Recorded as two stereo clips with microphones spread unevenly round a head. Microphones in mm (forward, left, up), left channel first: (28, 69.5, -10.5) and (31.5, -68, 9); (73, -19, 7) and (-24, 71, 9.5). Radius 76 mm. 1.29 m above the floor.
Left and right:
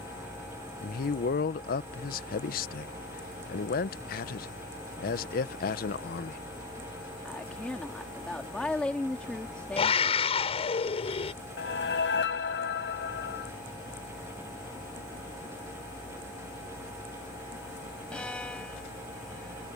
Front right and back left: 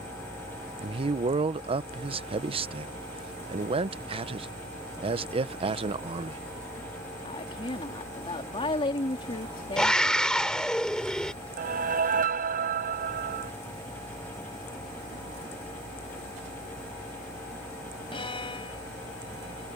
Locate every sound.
0.8 s a man speaking: 90° left
7.2 s a woman speaking: 5° left
9.8 s a scream: 40° left
11.6 s a whoosh: 120° left
18.1 s a violin: 10° left